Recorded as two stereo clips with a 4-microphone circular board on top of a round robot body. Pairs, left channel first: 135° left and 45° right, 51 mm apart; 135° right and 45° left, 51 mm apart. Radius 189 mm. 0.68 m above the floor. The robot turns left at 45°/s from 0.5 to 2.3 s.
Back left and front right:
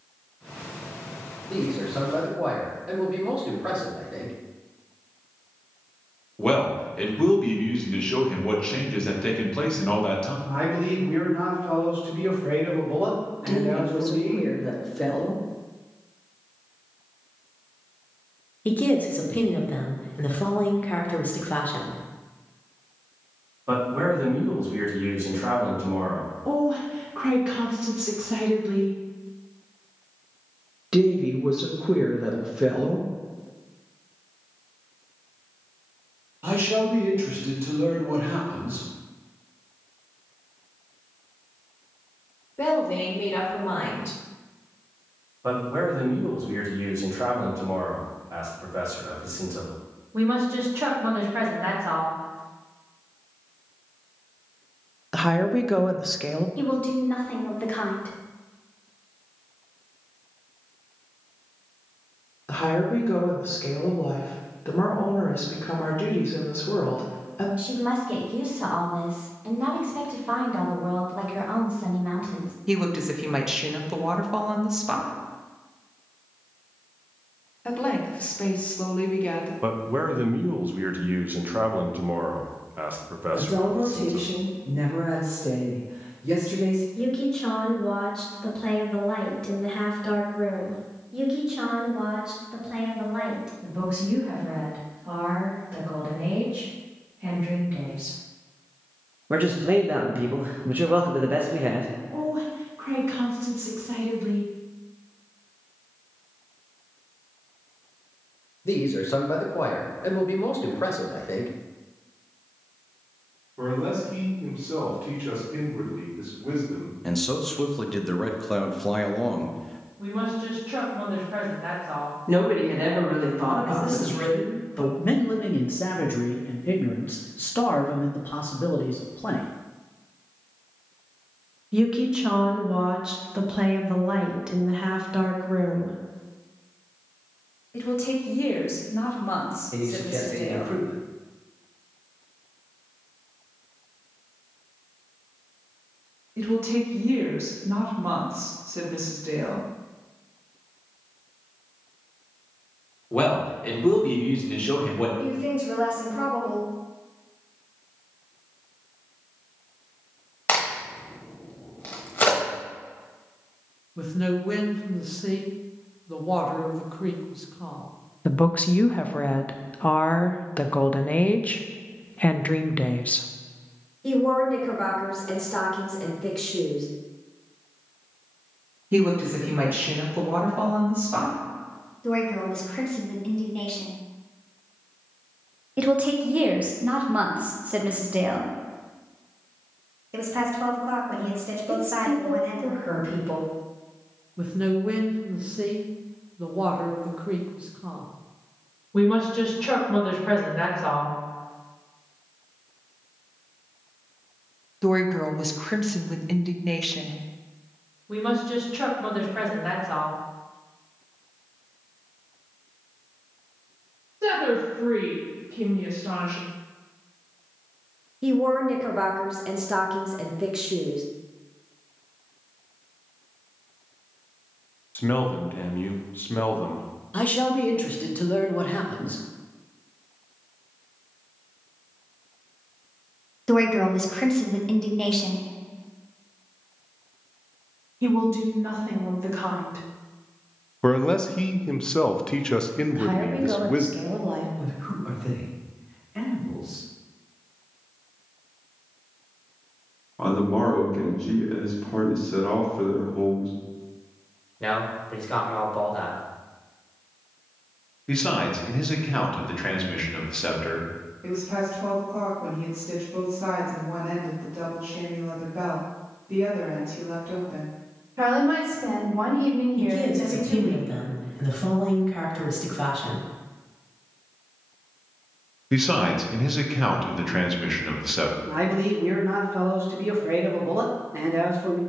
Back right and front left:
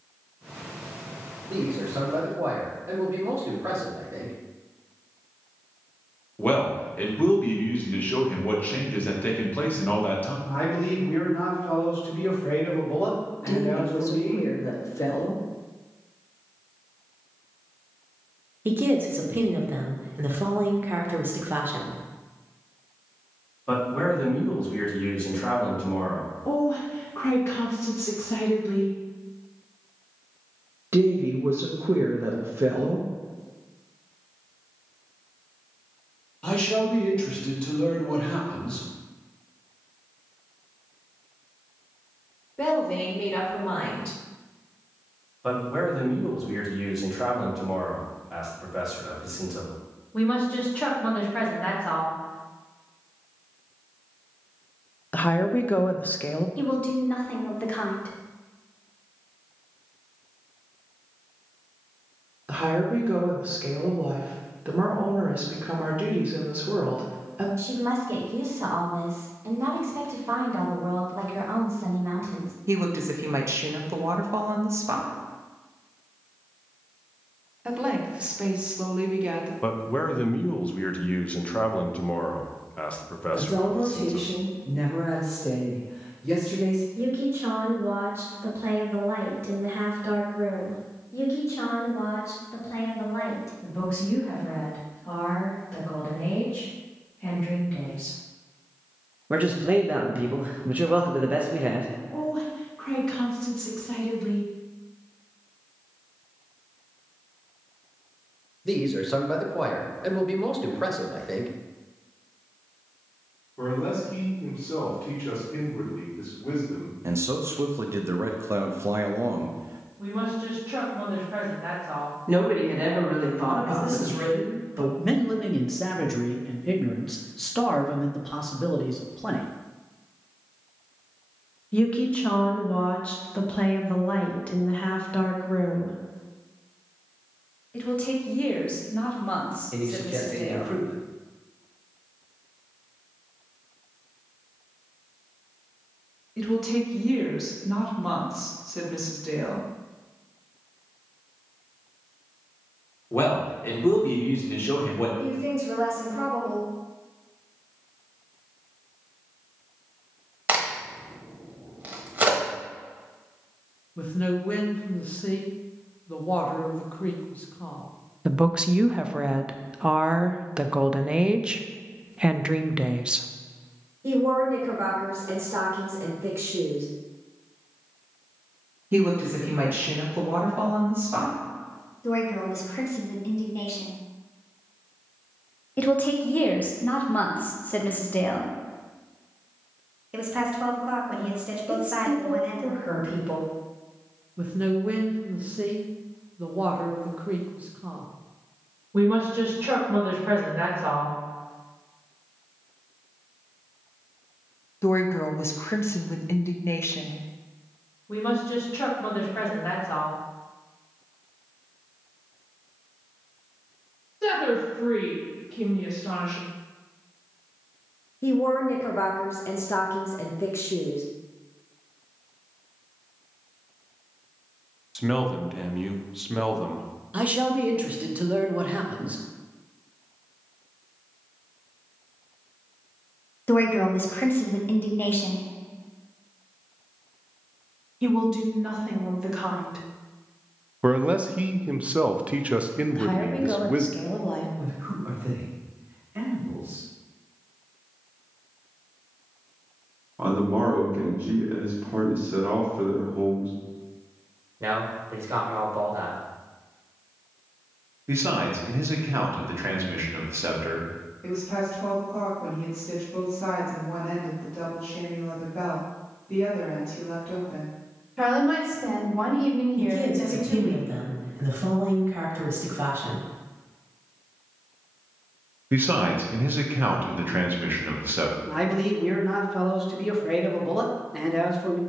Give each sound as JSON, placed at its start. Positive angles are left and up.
{"t": 1.5, "sound": "a man speaking", "azimuth_deg": 55, "distance_m": 1.1}
{"t": 6.4, "sound": "a man speaking", "azimuth_deg": -165, "distance_m": 1.1}
{"t": 10.4, "sound": "a man speaking", "azimuth_deg": -95, "distance_m": 1.6}
{"t": 13.5, "sound": "a woman speaking", "azimuth_deg": -140, "distance_m": 1.0}
{"t": 18.6, "sound": "a woman speaking", "azimuth_deg": 85, "distance_m": 0.8}
{"t": 23.7, "sound": "a man speaking", "azimuth_deg": -70, "distance_m": 2.0}
{"t": 26.4, "sound": "a woman speaking", "azimuth_deg": -110, "distance_m": 1.0}
{"t": 30.9, "sound": "a woman speaking", "azimuth_deg": 30, "distance_m": 0.7}
{"t": 36.4, "sound": "a man speaking", "azimuth_deg": -70, "distance_m": 1.8}
{"t": 42.6, "sound": "a woman speaking", "azimuth_deg": 175, "distance_m": 1.0}
{"t": 45.4, "sound": "a man speaking", "azimuth_deg": -45, "distance_m": 1.6}
{"t": 50.1, "sound": "a woman speaking", "azimuth_deg": -75, "distance_m": 1.2}
{"t": 55.1, "sound": "a woman speaking", "azimuth_deg": -130, "distance_m": 0.5}
{"t": 56.6, "sound": "a woman speaking", "azimuth_deg": 175, "distance_m": 1.1}
{"t": 62.5, "sound": "a woman speaking", "azimuth_deg": 95, "distance_m": 0.8}
{"t": 67.6, "sound": "a woman speaking", "azimuth_deg": 20, "distance_m": 1.3}
{"t": 72.7, "sound": "a woman speaking", "azimuth_deg": 35, "distance_m": 0.7}
{"t": 77.7, "sound": "a woman speaking", "azimuth_deg": 95, "distance_m": 1.0}
{"t": 79.6, "sound": "a man speaking", "azimuth_deg": -80, "distance_m": 0.7}
{"t": 83.3, "sound": "a woman speaking", "azimuth_deg": -50, "distance_m": 1.4}
{"t": 87.0, "sound": "a woman speaking", "azimuth_deg": 65, "distance_m": 1.5}
{"t": 91.1, "sound": "a woman speaking", "azimuth_deg": -120, "distance_m": 1.2}
{"t": 93.6, "sound": "a woman speaking", "azimuth_deg": -70, "distance_m": 1.6}
{"t": 99.3, "sound": "a man speaking", "azimuth_deg": -5, "distance_m": 0.7}
{"t": 102.1, "sound": "a woman speaking", "azimuth_deg": -60, "distance_m": 2.0}
{"t": 108.7, "sound": "a man speaking", "azimuth_deg": 135, "distance_m": 0.8}
{"t": 113.6, "sound": "a man speaking", "azimuth_deg": -80, "distance_m": 1.9}
{"t": 117.0, "sound": "a man speaking", "azimuth_deg": 50, "distance_m": 0.6}
{"t": 120.0, "sound": "a woman speaking", "azimuth_deg": -10, "distance_m": 1.2}
{"t": 122.3, "sound": "a woman speaking", "azimuth_deg": -10, "distance_m": 1.9}
{"t": 123.7, "sound": "a man speaking", "azimuth_deg": 70, "distance_m": 1.3}
{"t": 125.0, "sound": "a man speaking", "azimuth_deg": 145, "distance_m": 0.7}
{"t": 131.7, "sound": "a woman speaking", "azimuth_deg": -105, "distance_m": 0.9}
{"t": 137.7, "sound": "a woman speaking", "azimuth_deg": 160, "distance_m": 1.0}
{"t": 139.7, "sound": "a man speaking", "azimuth_deg": -40, "distance_m": 1.6}
{"t": 146.4, "sound": "a woman speaking", "azimuth_deg": -50, "distance_m": 1.5}
{"t": 153.1, "sound": "a man speaking", "azimuth_deg": -165, "distance_m": 1.2}
{"t": 155.2, "sound": "a woman speaking", "azimuth_deg": 20, "distance_m": 1.1}
{"t": 160.5, "sound": "a crack", "azimuth_deg": 90, "distance_m": 1.1}
{"t": 164.0, "sound": "a man speaking", "azimuth_deg": -140, "distance_m": 0.9}
{"t": 168.2, "sound": "a woman speaking", "azimuth_deg": 100, "distance_m": 0.5}
{"t": 174.0, "sound": "a woman speaking", "azimuth_deg": 60, "distance_m": 1.4}
{"t": 178.9, "sound": "a woman speaking", "azimuth_deg": 0, "distance_m": 1.6}
{"t": 182.0, "sound": "a woman speaking", "azimuth_deg": -150, "distance_m": 0.9}
{"t": 185.8, "sound": "a woman speaking", "azimuth_deg": -95, "distance_m": 0.7}
{"t": 190.1, "sound": "a woman speaking", "azimuth_deg": -25, "distance_m": 1.2}
{"t": 191.7, "sound": "a woman speaking", "azimuth_deg": -20, "distance_m": 1.9}
{"t": 194.4, "sound": "a man speaking", "azimuth_deg": 5, "distance_m": 0.7}
{"t": 198.9, "sound": "a woman speaking", "azimuth_deg": 50, "distance_m": 1.5}
{"t": 204.8, "sound": "a woman speaking", "azimuth_deg": -135, "distance_m": 0.6}
{"t": 208.1, "sound": "a woman speaking", "azimuth_deg": -125, "distance_m": 1.3}
{"t": 214.2, "sound": "a woman speaking", "azimuth_deg": -50, "distance_m": 1.7}
{"t": 218.2, "sound": "a woman speaking", "azimuth_deg": -120, "distance_m": 0.6}
{"t": 224.9, "sound": "a man speaking", "azimuth_deg": 125, "distance_m": 0.7}
{"t": 227.1, "sound": "a man speaking", "azimuth_deg": 95, "distance_m": 0.7}
{"t": 233.5, "sound": "a woman speaking", "azimuth_deg": -150, "distance_m": 0.9}
{"t": 238.0, "sound": "a woman speaking", "azimuth_deg": -30, "distance_m": 1.3}
{"t": 240.8, "sound": "a man speaking", "azimuth_deg": 75, "distance_m": 0.5}
{"t": 242.9, "sound": "a woman speaking", "azimuth_deg": -80, "distance_m": 0.9}
{"t": 244.6, "sound": "a man speaking", "azimuth_deg": 35, "distance_m": 1.5}
{"t": 250.2, "sound": "a man speaking", "azimuth_deg": 55, "distance_m": 1.1}
{"t": 254.6, "sound": "a man speaking", "azimuth_deg": 60, "distance_m": 1.3}
{"t": 258.1, "sound": "a man speaking", "azimuth_deg": 60, "distance_m": 0.9}
{"t": 261.2, "sound": "a woman speaking", "azimuth_deg": -65, "distance_m": 1.8}
{"t": 268.2, "sound": "a woman speaking", "azimuth_deg": -45, "distance_m": 1.8}
{"t": 269.8, "sound": "a woman speaking", "azimuth_deg": 40, "distance_m": 1.5}
{"t": 275.7, "sound": "a man speaking", "azimuth_deg": 35, "distance_m": 0.8}
{"t": 278.5, "sound": "a man speaking", "azimuth_deg": -45, "distance_m": 1.1}